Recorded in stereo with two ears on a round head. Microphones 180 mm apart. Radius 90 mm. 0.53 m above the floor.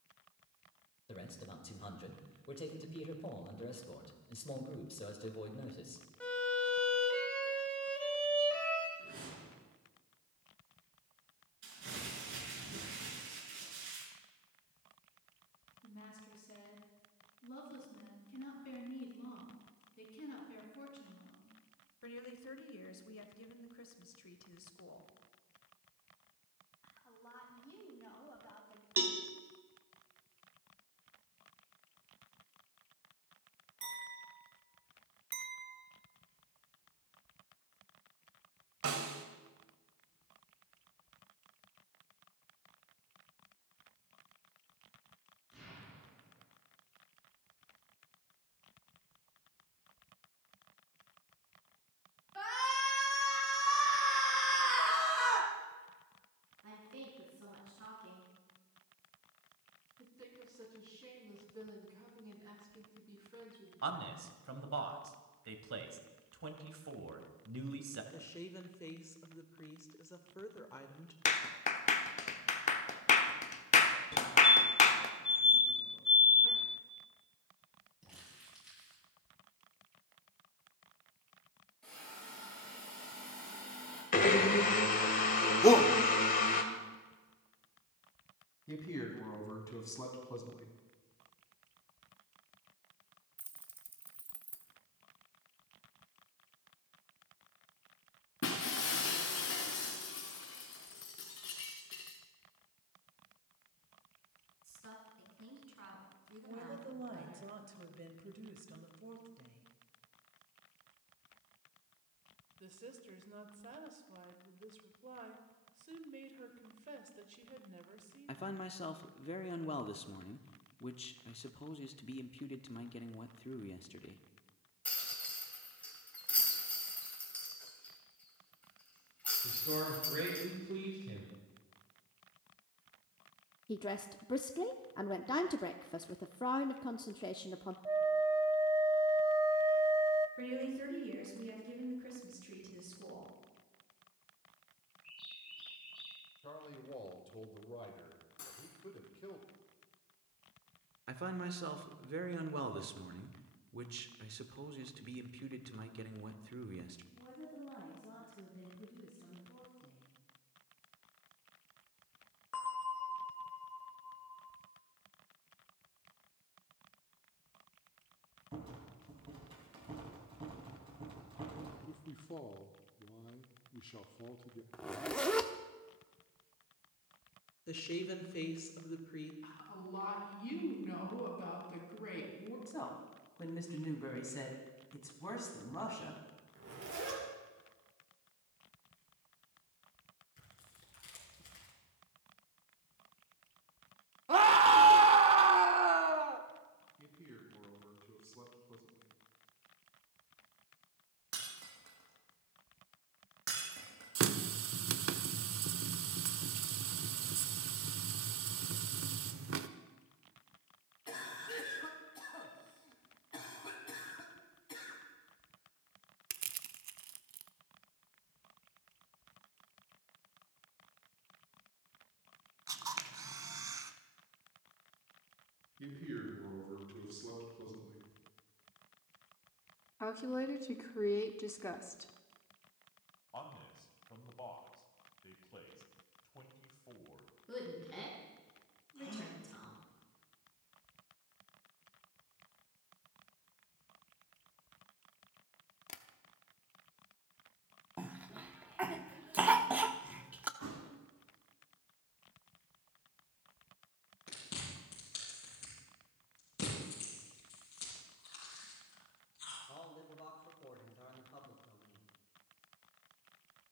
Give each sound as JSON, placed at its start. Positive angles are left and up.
{"t": 1.1, "sound": "a man speaking", "side_deg": 30, "distance_m": 2.5}
{"t": 6.2, "sound": "a violin", "side_deg": 5, "distance_m": 2.0}
{"t": 9.0, "sound": "a whoosh", "side_deg": -40, "distance_m": 4.5}
{"t": 11.6, "sound": "crumpling", "side_deg": -60, "distance_m": 6.5}
{"t": 15.8, "sound": "a woman speaking", "side_deg": 45, "distance_m": 6.5}
{"t": 22.0, "sound": "a woman speaking", "side_deg": 70, "distance_m": 1.9}
{"t": 26.8, "sound": "a woman speaking", "side_deg": 15, "distance_m": 3.5}
{"t": 29.0, "sound": "a cowbell", "side_deg": -10, "distance_m": 2.0}
{"t": 33.8, "sound": "a clink", "side_deg": -35, "distance_m": 8.5}
{"t": 35.3, "sound": "a clink", "side_deg": -40, "distance_m": 1.8}
{"t": 38.8, "sound": "a snare drum", "side_deg": -70, "distance_m": 2.5}
{"t": 45.5, "sound": "an explosion", "side_deg": 0, "distance_m": 9.5}
{"t": 52.4, "sound": "a shout", "side_deg": 0, "distance_m": 10.0}
{"t": 56.6, "sound": "a woman speaking", "side_deg": -75, "distance_m": 6.0}
{"t": 60.0, "sound": "a woman speaking", "side_deg": -20, "distance_m": 7.0}
{"t": 63.8, "sound": "a man speaking", "side_deg": -65, "distance_m": 2.5}
{"t": 68.1, "sound": "a woman speaking", "side_deg": 15, "distance_m": 1.4}
{"t": 71.2, "sound": "a clap", "side_deg": 35, "distance_m": 1.1}
{"t": 74.1, "sound": "a fire alarm", "side_deg": 30, "distance_m": 3.5}
{"t": 78.0, "sound": "crumpling", "side_deg": -5, "distance_m": 10.0}
{"t": 81.8, "sound": "a hiss", "side_deg": 5, "distance_m": 10.0}
{"t": 84.1, "sound": "a blender", "side_deg": 40, "distance_m": 1.7}
{"t": 85.6, "sound": "a shout", "side_deg": 15, "distance_m": 1.1}
{"t": 88.7, "sound": "a man speaking", "side_deg": 15, "distance_m": 3.5}
{"t": 93.4, "sound": "keys jangling", "side_deg": -10, "distance_m": 1.2}
{"t": 98.4, "sound": "breaking glass", "side_deg": 60, "distance_m": 2.5}
{"t": 104.6, "sound": "a woman speaking", "side_deg": -70, "distance_m": 5.5}
{"t": 106.4, "sound": "a woman speaking", "side_deg": -40, "distance_m": 2.5}
{"t": 112.6, "sound": "a woman speaking", "side_deg": -35, "distance_m": 1.6}
{"t": 118.3, "sound": "a man speaking", "side_deg": 30, "distance_m": 0.9}
{"t": 124.8, "sound": "a rattle", "side_deg": 5, "distance_m": 2.5}
{"t": 129.4, "sound": "a man speaking", "side_deg": -45, "distance_m": 3.0}
{"t": 133.7, "sound": "a woman speaking", "side_deg": 20, "distance_m": 0.6}
{"t": 137.8, "sound": "a flute", "side_deg": -15, "distance_m": 0.7}
{"t": 140.4, "sound": "a woman speaking", "side_deg": -45, "distance_m": 8.0}
{"t": 145.0, "sound": "a bird", "side_deg": 0, "distance_m": 9.0}
{"t": 146.4, "sound": "a man speaking", "side_deg": 25, "distance_m": 2.5}
{"t": 148.4, "sound": "cutlery clinking", "side_deg": 65, "distance_m": 3.0}
{"t": 151.1, "sound": "a man speaking", "side_deg": -50, "distance_m": 1.4}
{"t": 157.1, "sound": "a woman speaking", "side_deg": 25, "distance_m": 4.0}
{"t": 162.5, "sound": "a bell", "side_deg": 80, "distance_m": 1.3}
{"t": 168.5, "sound": "a rattle", "side_deg": -25, "distance_m": 4.0}
{"t": 171.8, "sound": "a man speaking", "side_deg": 25, "distance_m": 0.9}
{"t": 174.7, "sound": "a zipper", "side_deg": 5, "distance_m": 0.9}
{"t": 177.7, "sound": "a woman speaking", "side_deg": 45, "distance_m": 2.0}
{"t": 179.4, "sound": "a woman speaking", "side_deg": 45, "distance_m": 4.5}
{"t": 182.7, "sound": "a woman speaking", "side_deg": 15, "distance_m": 4.0}
{"t": 186.6, "sound": "a zipper", "side_deg": -60, "distance_m": 5.0}
{"t": 190.4, "sound": "tearing paper", "side_deg": 40, "distance_m": 4.5}
{"t": 194.3, "sound": "a scream", "side_deg": -30, "distance_m": 1.3}
{"t": 197.0, "sound": "a man speaking", "side_deg": -15, "distance_m": 5.0}
{"t": 201.3, "sound": "breaking glass", "side_deg": -50, "distance_m": 4.0}
{"t": 204.2, "sound": "a running tap", "side_deg": -65, "distance_m": 0.9}
{"t": 211.1, "sound": "a cough", "side_deg": 25, "distance_m": 4.0}
{"t": 216.3, "sound": "crushing", "side_deg": -45, "distance_m": 0.6}
{"t": 222.7, "sound": "a camera shutter", "side_deg": -15, "distance_m": 0.9}
{"t": 225.8, "sound": "a man speaking", "side_deg": -55, "distance_m": 6.0}
{"t": 230.0, "sound": "a woman speaking", "side_deg": 15, "distance_m": 1.1}
{"t": 233.3, "sound": "a man speaking", "side_deg": 20, "distance_m": 2.5}
{"t": 237.5, "sound": "a woman speaking", "side_deg": 0, "distance_m": 6.5}
{"t": 238.9, "sound": "a gasp", "side_deg": 25, "distance_m": 3.5}
{"t": 245.9, "sound": "tapping", "side_deg": 35, "distance_m": 0.9}
{"t": 248.0, "sound": "a cough", "side_deg": -10, "distance_m": 0.7}
{"t": 250.6, "sound": "a thud", "side_deg": -70, "distance_m": 4.0}
{"t": 254.3, "sound": "chewing", "side_deg": 50, "distance_m": 6.5}
{"t": 259.7, "sound": "a man speaking", "side_deg": 25, "distance_m": 2.5}